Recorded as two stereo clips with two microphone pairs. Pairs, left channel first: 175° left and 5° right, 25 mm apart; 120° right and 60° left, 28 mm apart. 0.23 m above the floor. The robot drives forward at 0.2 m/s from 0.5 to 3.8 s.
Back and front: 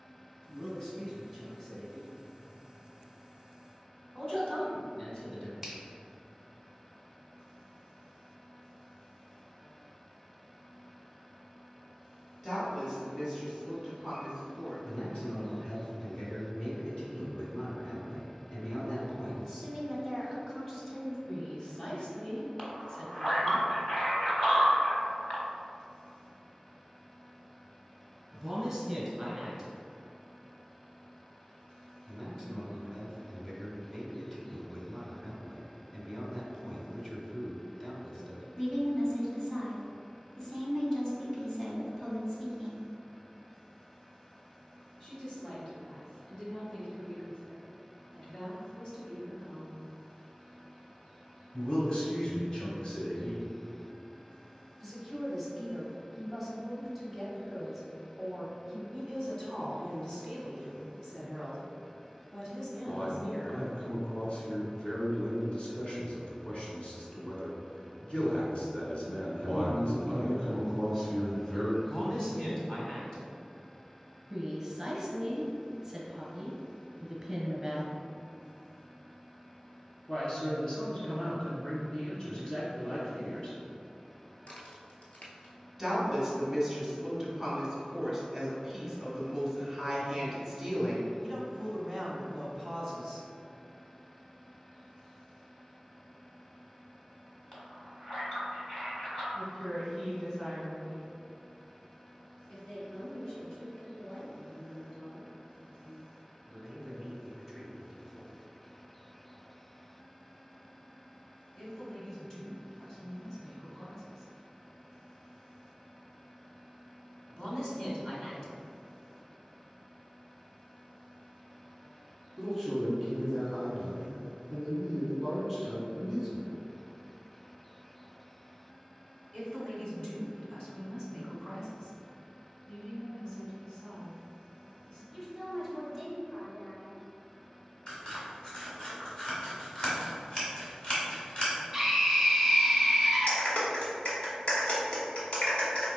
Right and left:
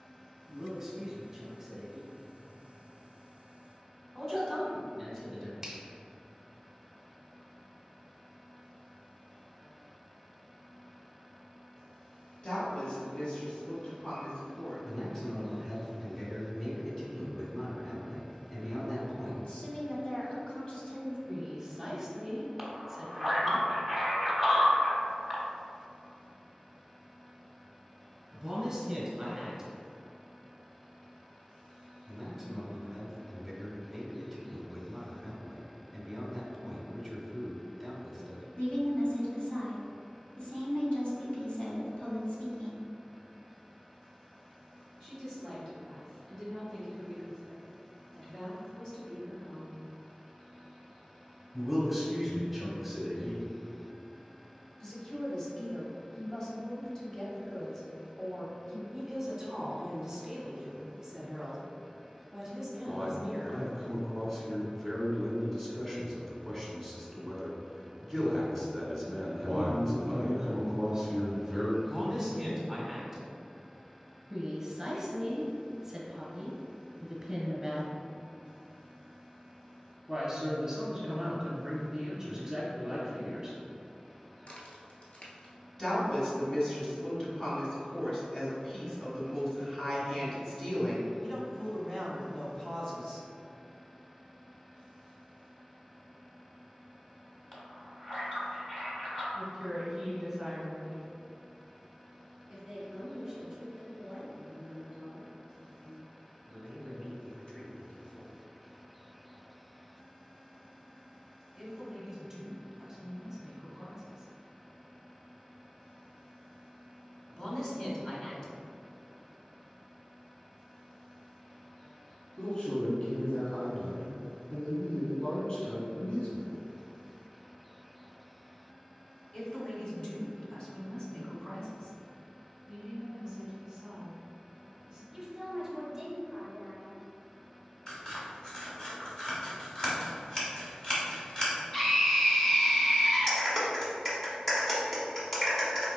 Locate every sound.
0.5 s a man speaking: 115° left, 1.7 m; by 2.1 s 135° left, 1.8 m
4.2 s a man speaking: 170° left, 1.8 m
5.6 s a finger snap: 70° left, 0.9 m
12.4 s a woman speaking: 130° right, 1.2 m
14.8 s a man speaking: 175° left, 2.0 m
19.4 s a woman speaking: 130° right, 1.4 m
21.3 s a woman speaking: 145° left, 1.2 m
22.6 s a man speaking: 160° left, 1.2 m
28.3 s a man speaking: 45° left, 1.4 m
32.1 s a man speaking: 160° left, 1.2 m
38.6 s a woman speaking: 135° right, 1.8 m
45.0 s a woman speaking: 175° right, 1.2 m
51.5 s a man speaking: 145° left, 1.2 m
54.8 s a woman speaking: 105° right, 1.1 m
58.9 s a woman speaking: 125° left, 1.7 m
62.9 s a man speaking: 160° left, 1.5 m
69.4 s a man speaking: 120° left, 1.3 m
71.8 s a man speaking: 135° left, 1.5 m
74.3 s a woman speaking: 65° left, 1.3 m
80.1 s a man speaking: 125° left, 1.5 m
84.5 s a crack: 160° right, 1.0 m
85.8 s a woman speaking: 110° right, 1.6 m
91.2 s a man speaking: 140° right, 1.2 m
97.5 s a man speaking: 170° right, 1.8 m
99.3 s a woman speaking: 115° left, 1.4 m
102.5 s a woman speaking: 160° left, 1.3 m
106.5 s a man speaking: 125° right, 1.5 m
111.6 s a woman speaking: 115° left, 1.2 m
117.3 s a man speaking: 165° right, 1.3 m
122.4 s a man speaking: 105° right, 1.1 m
129.3 s a woman speaking: 160° right, 1.9 m
132.7 s a woman speaking: 145° left, 1.4 m
135.1 s a woman speaking: 95° left, 1.2 m
137.9 s scissors: 165° right, 1.5 m
141.7 s a scream: 70° right, 1.0 m
143.3 s a clap: 165° left, 1.5 m